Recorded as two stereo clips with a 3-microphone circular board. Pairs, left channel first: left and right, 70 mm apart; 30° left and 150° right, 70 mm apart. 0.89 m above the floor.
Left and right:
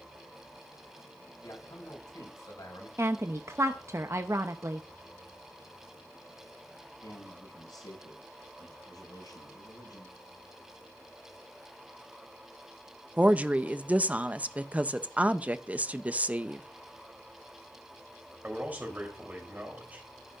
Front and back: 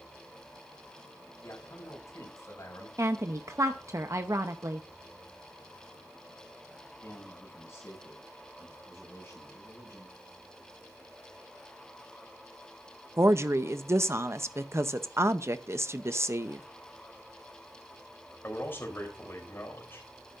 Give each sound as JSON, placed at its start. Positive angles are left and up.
{"t": 1.4, "sound": "a man speaking", "azimuth_deg": 70, "distance_m": 5.0}
{"t": 3.0, "sound": "a woman speaking", "azimuth_deg": -125, "distance_m": 0.7}
{"t": 7.0, "sound": "a man speaking", "azimuth_deg": 85, "distance_m": 7.0}
{"t": 13.2, "sound": "a woman speaking", "azimuth_deg": -145, "distance_m": 0.7}
{"t": 18.4, "sound": "a man speaking", "azimuth_deg": -25, "distance_m": 3.5}